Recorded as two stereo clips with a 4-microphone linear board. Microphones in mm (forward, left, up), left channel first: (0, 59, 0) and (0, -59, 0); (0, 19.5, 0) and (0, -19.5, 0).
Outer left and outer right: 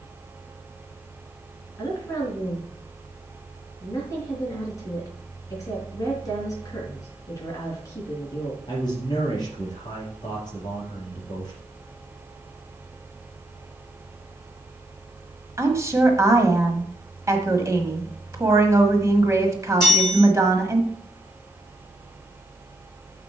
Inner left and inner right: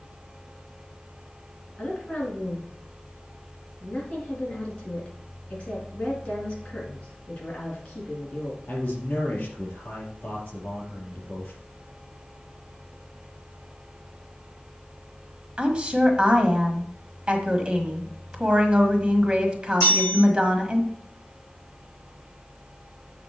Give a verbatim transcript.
I looked around the room. Nothing had been added to it, except red damask curtains, which were out of keeping with the old. I was nourished with high thoughts of honor and devotion. I'm sure I am, echoed Amy, poring over the engraved copy of the Madonna and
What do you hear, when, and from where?
1.8 s a woman speaking: 30° left (ahead or behind), 3.5 m
8.7 s a man speaking: 35° left (ahead or behind), 4 m
15.6 s a woman speaking: 25° right (ahead or behind), 1.3 m
19.8 s a chime: 35° left (ahead or behind), 4.5 m